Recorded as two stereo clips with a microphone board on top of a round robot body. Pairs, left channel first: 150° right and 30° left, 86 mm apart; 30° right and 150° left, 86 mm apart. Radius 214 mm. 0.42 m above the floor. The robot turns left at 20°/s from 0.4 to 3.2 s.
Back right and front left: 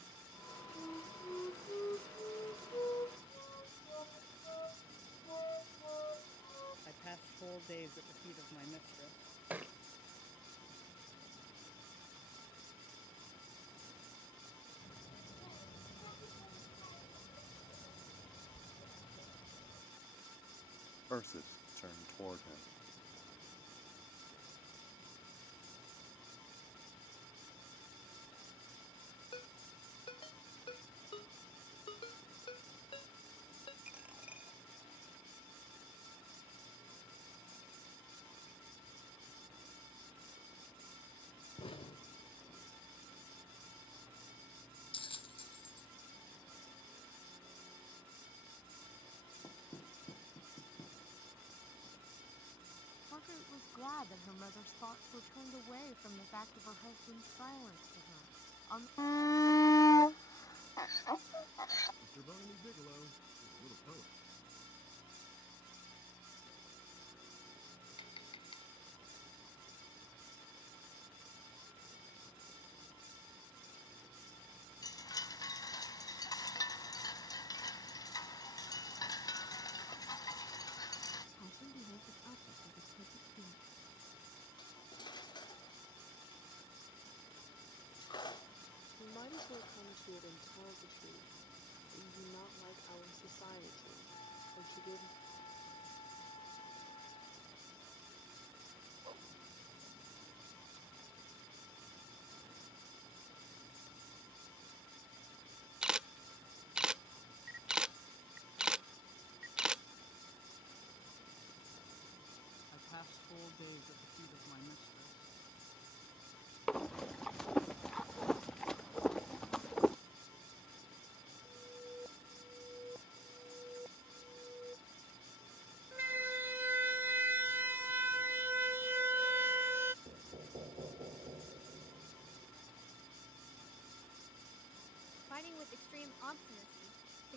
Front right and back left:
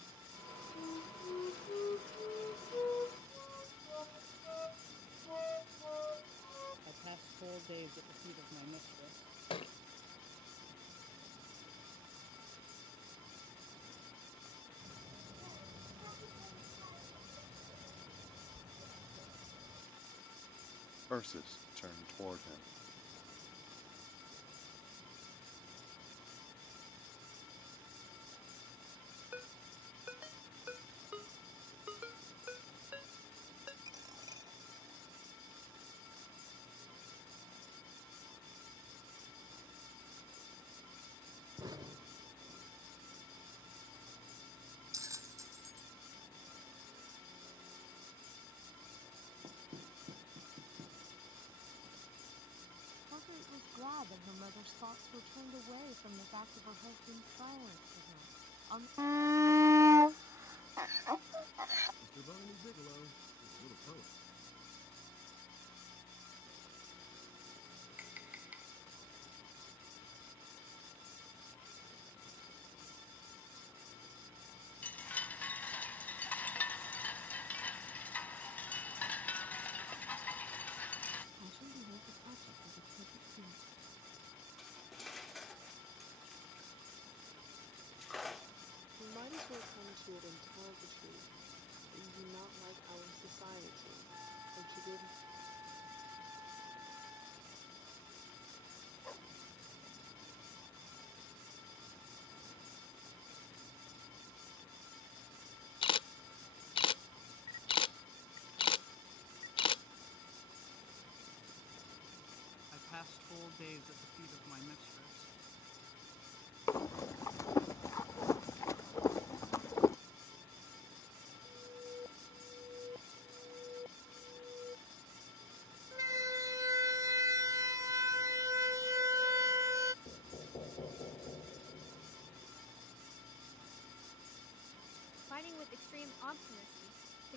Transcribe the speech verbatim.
I passed twelve days at the feet of my mistress. Ursus turned toward him. Margaret was glad that her mother's thoughts were turned away from the fact of her husband's silence to her. On Mister Barnaby Bigelow is a little poet. Passion beholds its object as its perfect spirit. We might as well come to it and tell the truth. You do not like our society, and to give I passed whole days at the feet of my mistress. Fighting with extreme obstinacy,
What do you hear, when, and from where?
0.8 s a flute: 60° right; by 6.8 s 110° right
6.8 s a man speaking: 145° left
9.5 s a thud: 40° right
14.8 s a child speaking: 170° right
21.1 s a man speaking: 105° right
29.3 s a ringtone: 135° right
33.9 s a dropped coin: 105° left
41.6 s an explosion: 165° right
44.9 s a bell: 155° right
49.4 s knocking: 150° left
53.1 s a woman speaking: 145° left
59.0 s a shout: 170° right
62.0 s a man speaking: 80° right
68.0 s tapping: 135° right
74.8 s a chime: 100° right
81.3 s a woman speaking: 155° left
84.6 s cutlery clinking: 120° right
89.0 s a woman speaking: straight behind
94.1 s a flute: 145° right
99.0 s a whoosh: 50° left
105.8 s a camera shutter: 50° right
112.7 s a man speaking: 110° right
116.7 s breathing: 70° right
121.4 s an alarm: 105° left
125.9 s a siren: 100° left; by 129.9 s 95° left
130.1 s knocking: 5° left
135.3 s a woman speaking: 90° right